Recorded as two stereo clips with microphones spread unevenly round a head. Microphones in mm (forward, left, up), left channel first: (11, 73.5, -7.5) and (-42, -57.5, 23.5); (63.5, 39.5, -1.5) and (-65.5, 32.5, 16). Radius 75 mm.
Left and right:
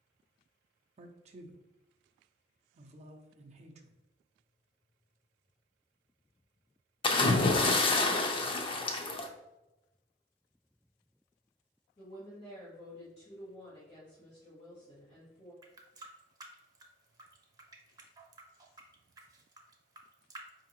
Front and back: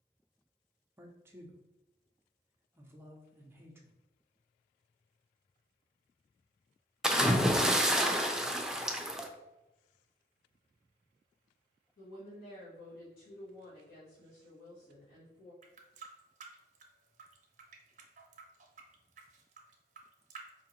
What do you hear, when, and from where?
1.0 s a man speaking: 105° right, 0.5 m
7.0 s a splash: 90° left, 0.5 m
12.0 s a woman speaking: 15° left, 1.4 m
15.6 s a running tap: 165° right, 0.6 m